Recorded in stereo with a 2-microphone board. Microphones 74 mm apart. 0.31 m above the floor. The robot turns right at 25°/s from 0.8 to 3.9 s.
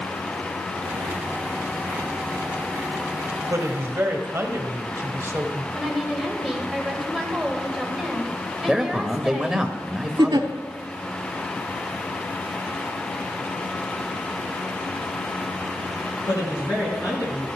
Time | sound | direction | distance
3.5 | a woman speaking | 40° right (ahead or behind) | 1.2 m
5.7 | a woman speaking | centre (ahead or behind) | 1.3 m
8.7 | a man speaking | 5° right (ahead or behind) | 0.9 m
10.2 | a giggle | 80° right | 0.9 m
16.3 | a woman speaking | 55° left (ahead or behind) | 3.5 m